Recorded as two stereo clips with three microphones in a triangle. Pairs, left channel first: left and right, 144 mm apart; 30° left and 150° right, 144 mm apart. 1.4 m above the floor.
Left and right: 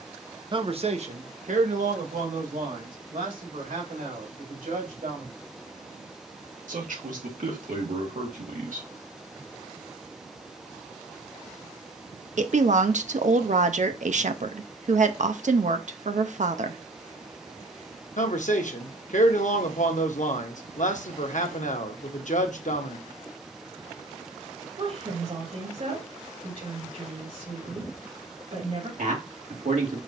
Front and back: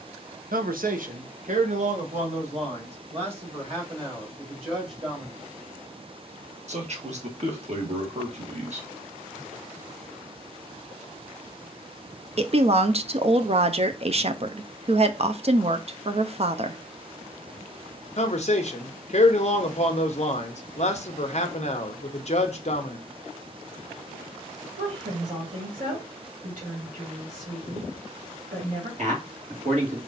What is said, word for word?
Conversation, carried along upon those lines, lasted for half an hour, with the judge dominant. Such was the fifth labor of Hercules. It belonged to old Roger, a shepherd, who had often worked for her father. Conversation, carried along upon those lines, lasted for half an hour, with the judge dominant. My friends all think so, returned Julia sweetly, but never. At, according to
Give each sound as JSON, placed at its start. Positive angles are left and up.
{"t": 0.5, "sound": "a man speaking", "azimuth_deg": -145, "distance_m": 0.7}
{"t": 6.7, "sound": "a man speaking", "azimuth_deg": -110, "distance_m": 1.5}
{"t": 12.4, "sound": "a woman speaking", "azimuth_deg": -110, "distance_m": 0.6}
{"t": 18.2, "sound": "a man speaking", "azimuth_deg": 65, "distance_m": 0.9}
{"t": 24.8, "sound": "a woman speaking", "azimuth_deg": -125, "distance_m": 2.5}
{"t": 29.0, "sound": "a man speaking", "azimuth_deg": -115, "distance_m": 2.5}